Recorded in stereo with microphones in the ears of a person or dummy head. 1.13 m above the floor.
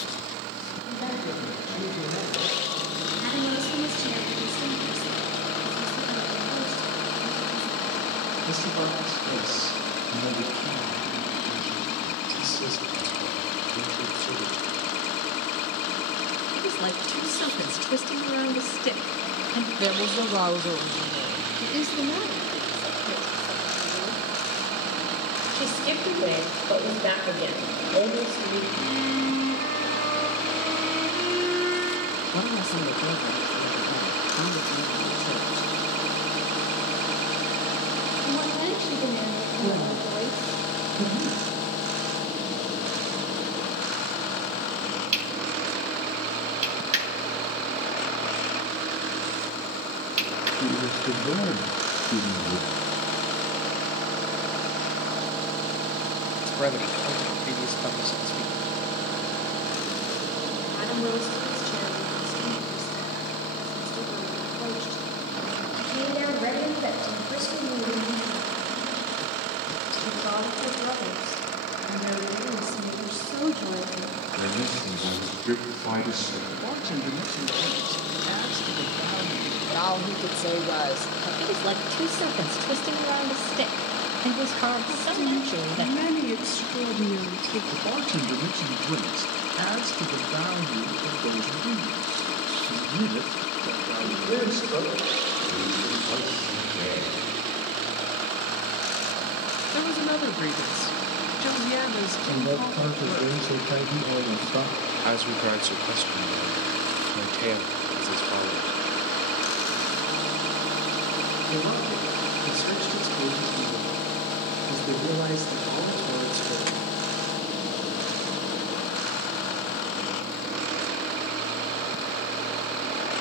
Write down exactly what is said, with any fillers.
This divine space may be key. This is it is like two serpents twisting around a stick. And there was a rouser in the way. It is the matter. She skipped away, but was back again, almost immediately. One last time they came back to the event, found it in the church. What had she demanded in her own voice? Mm-hmm. It was the bird feeding you. It's brevity compared to the previous purpose of the speaker. Adam rose to his chair with his fingers as Mister Bird approached. He came down ready and set to briskly moving his hand. He thought of their brothers, and their release made her so joyful. Their lessons I was gripped by despair. Watching the mission tapes adds to the value. But all he could say was, it was like two serpents twisting around a stick, and was carved so naturally that many extraordinary take the bartender mixing drinks adds to the value of those ingredients. His unit that value is There was another grievance. Josiana's and what part of things are taking all the stuff? As regards your question, my tale is as follows. The rocket had stretched its pages evenly as they realized that all its words were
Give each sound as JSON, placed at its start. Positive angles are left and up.
{"t": 0.9, "sound": "a man speaking", "side_deg": -45, "distance_m": 5.5}
{"t": 3.2, "sound": "a woman speaking", "side_deg": -75, "distance_m": 7.0}
{"t": 8.5, "sound": "a man speaking", "side_deg": -75, "distance_m": 3.5}
{"t": 12.4, "sound": "a man speaking", "side_deg": 75, "distance_m": 2.0}
{"t": 16.6, "sound": "a woman speaking", "side_deg": 85, "distance_m": 1.1}
{"t": 19.8, "sound": "a woman speaking", "side_deg": -25, "distance_m": 0.6}
{"t": 21.6, "sound": "a woman speaking", "side_deg": -50, "distance_m": 2.0}
{"t": 25.5, "sound": "a woman speaking", "side_deg": -55, "distance_m": 4.5}
{"t": 28.8, "sound": "a violin", "side_deg": -65, "distance_m": 3.5}
{"t": 32.3, "sound": "a woman speaking", "side_deg": 75, "distance_m": 0.5}
{"t": 38.2, "sound": "a woman speaking", "side_deg": -35, "distance_m": 4.0}
{"t": 39.6, "sound": "a woman speaking", "side_deg": -50, "distance_m": 7.5}
{"t": 45.1, "sound": "cutlery clinking", "side_deg": -45, "distance_m": 4.0}
{"t": 50.6, "sound": "a man speaking", "side_deg": 20, "distance_m": 1.2}
{"t": 56.5, "sound": "a man speaking", "side_deg": 5, "distance_m": 0.7}
{"t": 60.7, "sound": "a woman speaking", "side_deg": 5, "distance_m": 3.0}
{"t": 65.8, "sound": "a woman speaking", "side_deg": -30, "distance_m": 6.0}
{"t": 70.0, "sound": "a woman speaking", "side_deg": -75, "distance_m": 6.0}
{"t": 74.4, "sound": "a man speaking", "side_deg": -85, "distance_m": 4.0}
{"t": 76.5, "sound": "a man speaking", "side_deg": -35, "distance_m": 1.5}
{"t": 79.7, "sound": "a woman speaking", "side_deg": 20, "distance_m": 0.7}
{"t": 81.4, "sound": "a woman speaking", "side_deg": -35, "distance_m": 0.9}
{"t": 84.9, "sound": "a woman speaking", "side_deg": 50, "distance_m": 1.1}
{"t": 87.7, "sound": "a man speaking", "side_deg": -50, "distance_m": 0.8}
{"t": 94.0, "sound": "a man speaking", "side_deg": -20, "distance_m": 7.0}
{"t": 99.7, "sound": "a woman speaking", "side_deg": 60, "distance_m": 0.6}
{"t": 102.2, "sound": "a man speaking", "side_deg": -65, "distance_m": 0.8}
{"t": 105.0, "sound": "a man speaking", "side_deg": -50, "distance_m": 0.5}
{"t": 111.5, "sound": "a man speaking", "side_deg": -85, "distance_m": 7.5}
{"t": 116.7, "sound": "chopping", "side_deg": -45, "distance_m": 1.4}